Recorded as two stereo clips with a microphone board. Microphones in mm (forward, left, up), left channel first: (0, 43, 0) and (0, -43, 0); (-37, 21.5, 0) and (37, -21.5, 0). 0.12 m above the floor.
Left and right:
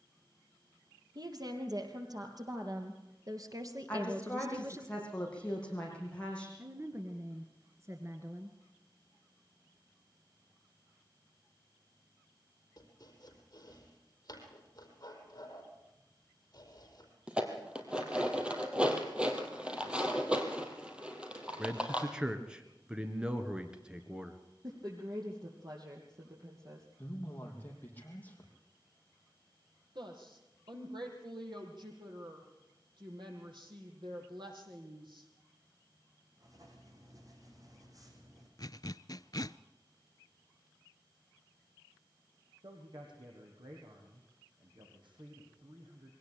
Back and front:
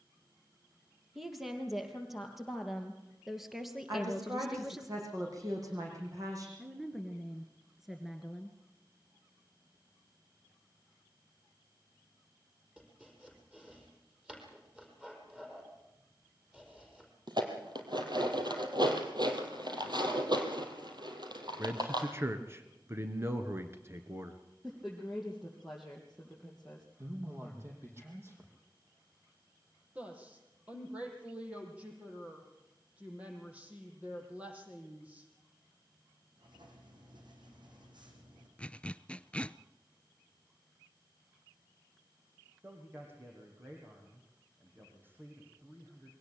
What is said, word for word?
He examined it from top to bottom, though scarcely I've able to described a distinguish a successful appeal to my compassion. I remember your name, said Mandolin. Red to the church, but in no hurry to take order. With the greatest of pleasure, said the princess. Whom will our debt be transferred? Thus, ungratefully, O Jupiter, do men receive their blessings. So he got together a great army and built a fleet of three hundred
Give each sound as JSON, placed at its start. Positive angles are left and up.
{"t": 1.1, "sound": "a woman speaking", "azimuth_deg": -120, "distance_m": 4.0}
{"t": 3.9, "sound": "a woman speaking", "azimuth_deg": 15, "distance_m": 7.5}
{"t": 6.6, "sound": "a woman speaking", "azimuth_deg": -115, "distance_m": 1.8}
{"t": 12.8, "sound": "chopping", "azimuth_deg": 50, "distance_m": 5.0}
{"t": 17.3, "sound": "dishes clattering", "azimuth_deg": -15, "distance_m": 2.5}
{"t": 21.6, "sound": "a man speaking", "azimuth_deg": -20, "distance_m": 1.8}
{"t": 24.6, "sound": "a woman speaking", "azimuth_deg": -115, "distance_m": 3.0}
{"t": 27.0, "sound": "a man speaking", "azimuth_deg": 25, "distance_m": 5.0}
{"t": 29.9, "sound": "a woman speaking", "azimuth_deg": -105, "distance_m": 5.0}
{"t": 36.4, "sound": "writing", "azimuth_deg": -50, "distance_m": 5.5}
{"t": 38.6, "sound": "a zipper", "azimuth_deg": 80, "distance_m": 0.6}
{"t": 42.6, "sound": "a man speaking", "azimuth_deg": -95, "distance_m": 5.0}